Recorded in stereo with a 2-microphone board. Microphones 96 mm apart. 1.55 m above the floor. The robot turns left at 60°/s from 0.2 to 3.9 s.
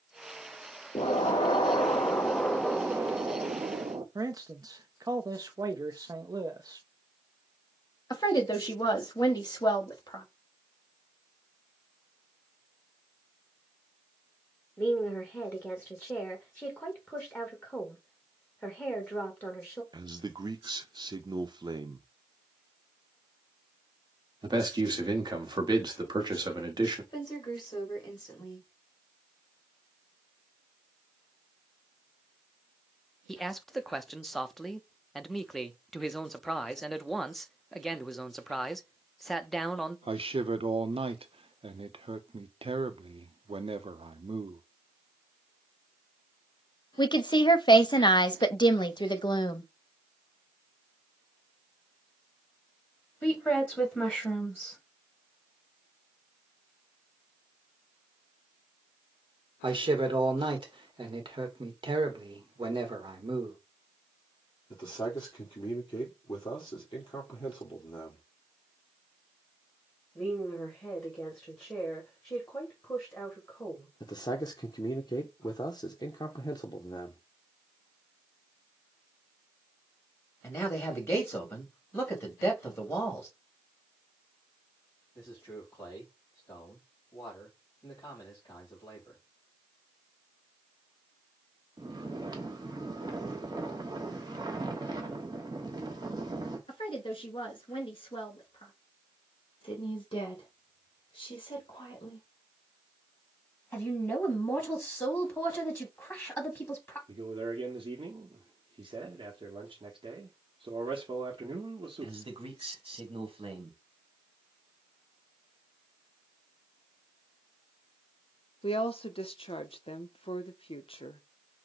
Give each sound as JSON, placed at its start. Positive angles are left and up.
{"t": 0.9, "sound": "an explosion", "azimuth_deg": 110, "distance_m": 0.6}
{"t": 4.2, "sound": "a man speaking", "side_deg": -40, "distance_m": 0.6}
{"t": 8.1, "sound": "a woman speaking", "side_deg": 45, "distance_m": 1.1}
{"t": 14.8, "sound": "a woman speaking", "side_deg": 20, "distance_m": 1.3}
{"t": 19.9, "sound": "a man speaking", "side_deg": -50, "distance_m": 0.6}
{"t": 24.4, "sound": "a man speaking", "side_deg": -50, "distance_m": 1.1}
{"t": 27.1, "sound": "a woman speaking", "side_deg": 45, "distance_m": 2.5}
{"t": 33.3, "sound": "a man speaking", "side_deg": 0, "distance_m": 0.6}
{"t": 40.1, "sound": "a man speaking", "side_deg": -85, "distance_m": 0.6}
{"t": 47.0, "sound": "a woman speaking", "side_deg": 55, "distance_m": 0.6}
{"t": 53.2, "sound": "a woman speaking", "side_deg": 15, "distance_m": 1.5}
{"t": 59.6, "sound": "a man speaking", "side_deg": -60, "distance_m": 1.2}
{"t": 64.7, "sound": "a man speaking", "side_deg": 55, "distance_m": 3.5}
{"t": 70.2, "sound": "a woman speaking", "side_deg": 25, "distance_m": 1.9}
{"t": 74.0, "sound": "a man speaking", "side_deg": 45, "distance_m": 0.6}
{"t": 80.4, "sound": "a man speaking", "side_deg": 30, "distance_m": 2.0}
{"t": 85.2, "sound": "a man speaking", "side_deg": 40, "distance_m": 4.0}
{"t": 91.8, "sound": "snoring", "side_deg": -45, "distance_m": 1.1}
{"t": 96.7, "sound": "a woman speaking", "side_deg": 65, "distance_m": 2.0}
{"t": 99.6, "sound": "a woman speaking", "side_deg": 70, "distance_m": 1.2}
{"t": 103.7, "sound": "a woman speaking", "side_deg": 25, "distance_m": 2.0}
{"t": 107.1, "sound": "a man speaking", "side_deg": -60, "distance_m": 1.0}
{"t": 112.0, "sound": "a man speaking", "side_deg": -75, "distance_m": 1.5}
{"t": 118.6, "sound": "a woman speaking", "side_deg": 80, "distance_m": 0.6}